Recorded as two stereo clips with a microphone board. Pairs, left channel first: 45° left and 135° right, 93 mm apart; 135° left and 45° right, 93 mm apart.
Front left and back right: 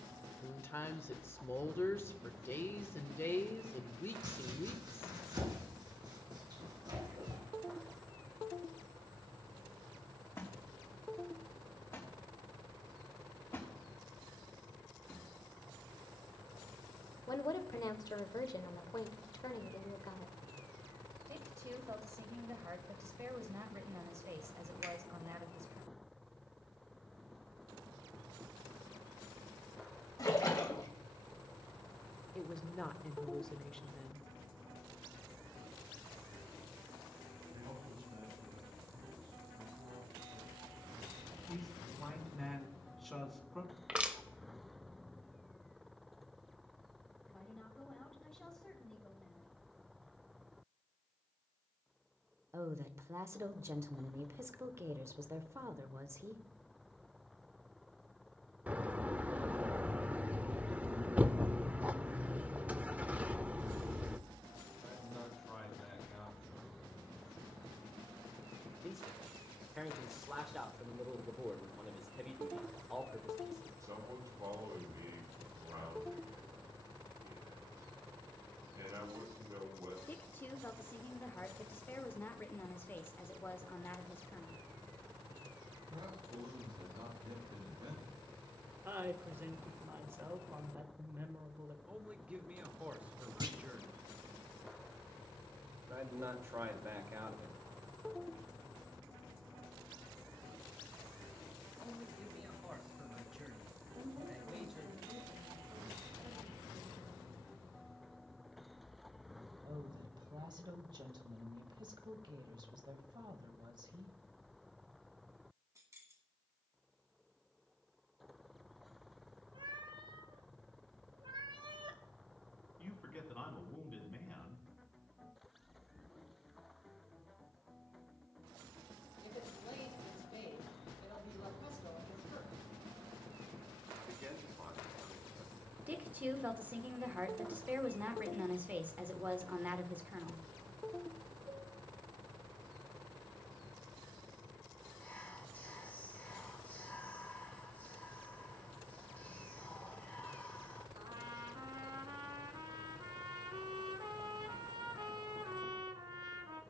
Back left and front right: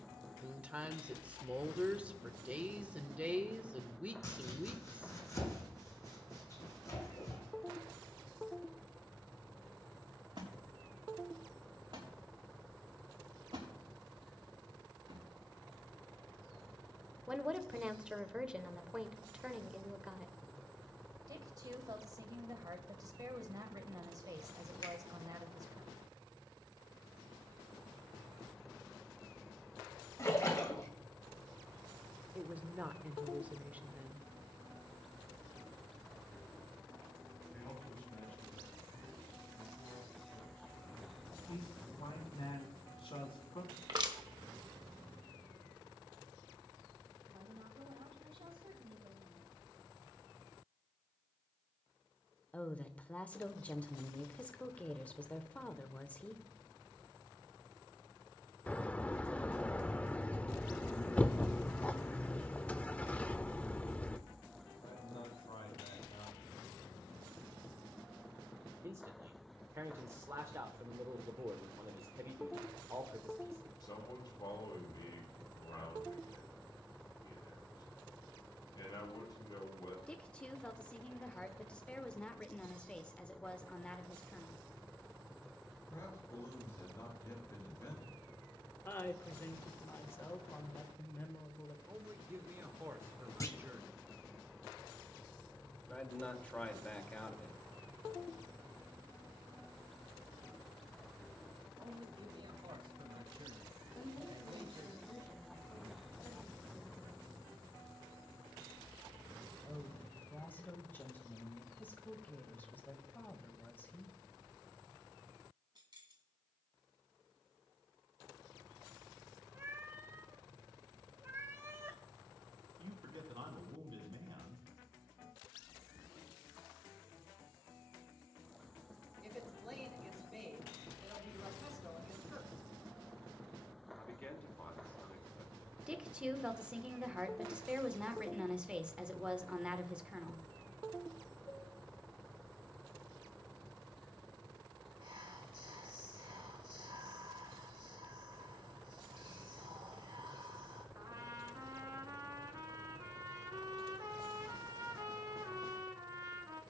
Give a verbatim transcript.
Sometimes it smolders for days and days and weeks and weeks. One would have pronounced her aversion on the point of turning into a goddess. Dick, too, felt a sinking of the heart, but despair was not written on his face as it was on that of his crone. It was not an hallucination then. If white man shows foot. I will not go out, I shall certainly go home. Oh, that placid old gentleman in the Episcopal gaiters was their father, was he? Instantly, Harrington slashed out from the middle of the board with one of his heavy-duty, all-purpose pieces. Someone's following me to the ground again, he announced. And I want to know what... Dick, too, felt a sinking of the heart, but despair was not written on his face as it was on that of his colonel. Perhaps balloons had not yet been invented. I presented myself on that memorable... Only give me a horse for my journey. I did not try to back out of it. Only give me a horse for my journey. One would have pronounced her aversion on the point of turning into a goddess. Oh, that placid old gentleman in the Episcopal gaiters was their father, was he? You forget that I'm a wounded man. If it's blade against blade, it'll be La Pesco against her. I began to find this unacceptable. Dick, too, felt a sinking of the heart, but despair was not written on his face as it was on that of his colonel.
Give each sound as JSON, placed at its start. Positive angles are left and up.
{"t": 0.4, "sound": "a woman speaking", "azimuth_deg": 15, "distance_m": 1.1}
{"t": 4.2, "sound": "chopping", "azimuth_deg": -170, "distance_m": 5.0}
{"t": 10.4, "sound": "a thud", "azimuth_deg": -20, "distance_m": 6.0}
{"t": 17.3, "sound": "a woman speaking", "azimuth_deg": 30, "distance_m": 1.0}
{"t": 21.3, "sound": "a woman speaking", "azimuth_deg": -85, "distance_m": 1.5}
{"t": 24.8, "sound": "a finger snap", "azimuth_deg": 170, "distance_m": 2.5}
{"t": 30.2, "sound": "a splash", "azimuth_deg": 85, "distance_m": 1.7}
{"t": 32.4, "sound": "a woman speaking", "azimuth_deg": -25, "distance_m": 0.8}
{"t": 37.5, "sound": "a man speaking", "azimuth_deg": -155, "distance_m": 6.0}
{"t": 41.5, "sound": "a man speaking", "azimuth_deg": 135, "distance_m": 3.5}
{"t": 43.9, "sound": "crushing", "azimuth_deg": -60, "distance_m": 1.3}
{"t": 47.3, "sound": "a woman speaking", "azimuth_deg": -40, "distance_m": 4.0}
{"t": 52.5, "sound": "a woman speaking", "azimuth_deg": -165, "distance_m": 0.9}
{"t": 58.7, "sound": "a door slam", "azimuth_deg": 180, "distance_m": 0.5}
{"t": 64.8, "sound": "a man speaking", "azimuth_deg": 130, "distance_m": 4.5}
{"t": 68.8, "sound": "a man speaking", "azimuth_deg": -55, "distance_m": 1.0}
{"t": 73.8, "sound": "a man speaking", "azimuth_deg": 175, "distance_m": 7.0}
{"t": 80.1, "sound": "a woman speaking", "azimuth_deg": 70, "distance_m": 0.9}
{"t": 85.9, "sound": "a man speaking", "azimuth_deg": -170, "distance_m": 5.5}
{"t": 88.8, "sound": "a woman speaking", "azimuth_deg": 180, "distance_m": 1.2}
{"t": 91.9, "sound": "a man speaking", "azimuth_deg": -75, "distance_m": 0.9}
{"t": 93.4, "sound": "a clunk", "azimuth_deg": -175, "distance_m": 1.0}
{"t": 95.9, "sound": "a man speaking", "azimuth_deg": -160, "distance_m": 1.6}
{"t": 101.8, "sound": "a man speaking", "azimuth_deg": -50, "distance_m": 4.0}
{"t": 103.9, "sound": "a woman speaking", "azimuth_deg": -170, "distance_m": 7.0}
{"t": 109.7, "sound": "a woman speaking", "azimuth_deg": -160, "distance_m": 1.8}
{"t": 115.8, "sound": "keys jangling", "azimuth_deg": -80, "distance_m": 2.0}
{"t": 119.5, "sound": "a cat meowing", "azimuth_deg": -110, "distance_m": 0.8}
{"t": 122.8, "sound": "a man speaking", "azimuth_deg": -30, "distance_m": 3.0}
{"t": 129.2, "sound": "a woman speaking", "azimuth_deg": 45, "distance_m": 4.0}
{"t": 134.0, "sound": "a man speaking", "azimuth_deg": 175, "distance_m": 1.5}
{"t": 135.9, "sound": "a woman speaking", "azimuth_deg": -105, "distance_m": 1.0}
{"t": 141.5, "sound": "a cowbell", "azimuth_deg": -175, "distance_m": 7.0}
{"t": 145.0, "sound": "whispering", "azimuth_deg": -25, "distance_m": 2.5}
{"t": 150.9, "sound": "a trumpet", "azimuth_deg": -95, "distance_m": 1.4}